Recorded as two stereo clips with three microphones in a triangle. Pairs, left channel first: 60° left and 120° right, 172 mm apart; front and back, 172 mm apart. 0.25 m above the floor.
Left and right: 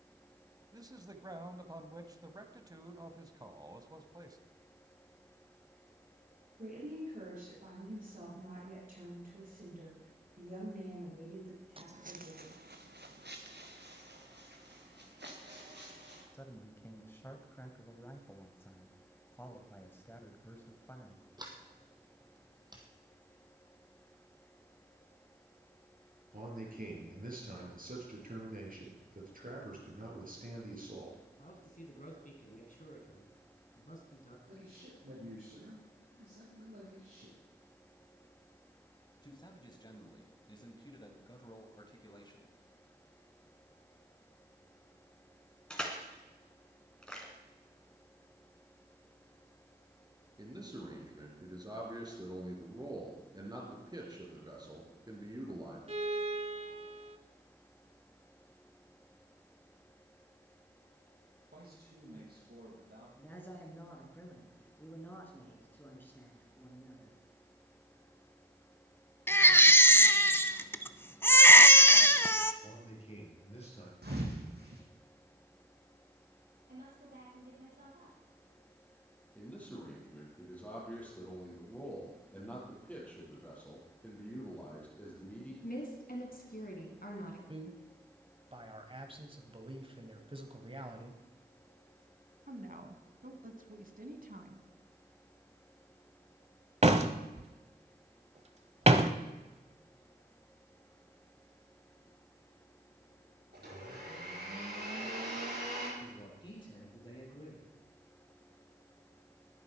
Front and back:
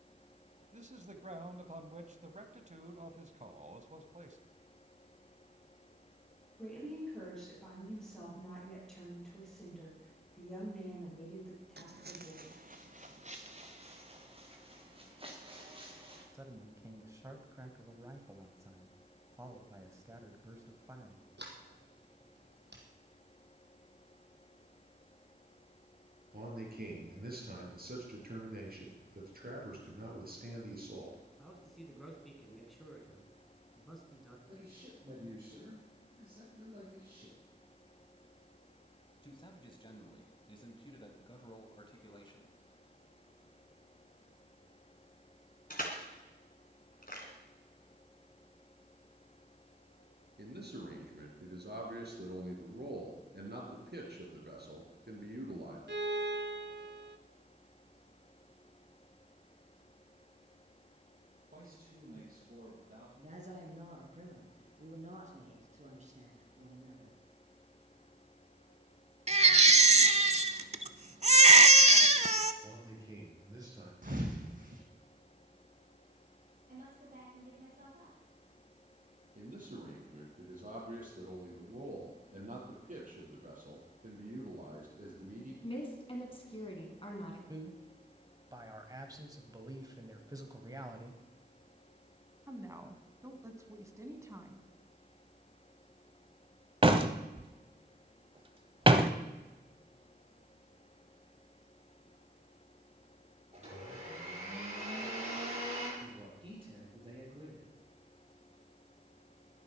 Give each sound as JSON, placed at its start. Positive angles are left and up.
{"t": 0.7, "sound": "a man speaking", "azimuth_deg": 180, "distance_m": 1.4}
{"t": 6.6, "sound": "a woman speaking", "azimuth_deg": -85, "distance_m": 7.0}
{"t": 11.8, "sound": "footsteps", "azimuth_deg": 180, "distance_m": 0.7}
{"t": 16.3, "sound": "a man speaking", "azimuth_deg": 125, "distance_m": 1.4}
{"t": 21.4, "sound": "a sliding door", "azimuth_deg": 175, "distance_m": 2.5}
{"t": 26.3, "sound": "a man speaking", "azimuth_deg": -155, "distance_m": 5.0}
{"t": 31.3, "sound": "a man speaking", "azimuth_deg": 90, "distance_m": 2.5}
{"t": 34.5, "sound": "a man speaking", "azimuth_deg": -120, "distance_m": 5.5}
{"t": 39.2, "sound": "a man speaking", "azimuth_deg": 25, "distance_m": 1.7}
{"t": 45.7, "sound": "crushing", "azimuth_deg": -25, "distance_m": 3.0}
{"t": 50.4, "sound": "a man speaking", "azimuth_deg": 175, "distance_m": 4.0}
{"t": 55.9, "sound": "a violin", "azimuth_deg": -175, "distance_m": 0.8}
{"t": 61.5, "sound": "a man speaking", "azimuth_deg": -145, "distance_m": 7.0}
{"t": 63.2, "sound": "a man speaking", "azimuth_deg": 140, "distance_m": 3.5}
{"t": 69.3, "sound": "a baby crying", "azimuth_deg": 135, "distance_m": 0.7}
{"t": 72.6, "sound": "a man speaking", "azimuth_deg": 115, "distance_m": 5.0}
{"t": 74.0, "sound": "a thud", "azimuth_deg": -140, "distance_m": 3.0}
{"t": 76.7, "sound": "a woman speaking", "azimuth_deg": -145, "distance_m": 6.0}
{"t": 79.3, "sound": "a man speaking", "azimuth_deg": 140, "distance_m": 6.0}
{"t": 85.6, "sound": "a woman speaking", "azimuth_deg": 50, "distance_m": 2.5}
{"t": 87.5, "sound": "a man speaking", "azimuth_deg": -130, "distance_m": 1.5}
{"t": 92.5, "sound": "a woman speaking", "azimuth_deg": -110, "distance_m": 1.7}
{"t": 96.8, "sound": "a door slam", "azimuth_deg": -140, "distance_m": 0.9}
{"t": 103.5, "sound": "a blender", "azimuth_deg": -130, "distance_m": 9.0}
{"t": 106.0, "sound": "a man speaking", "azimuth_deg": 120, "distance_m": 6.5}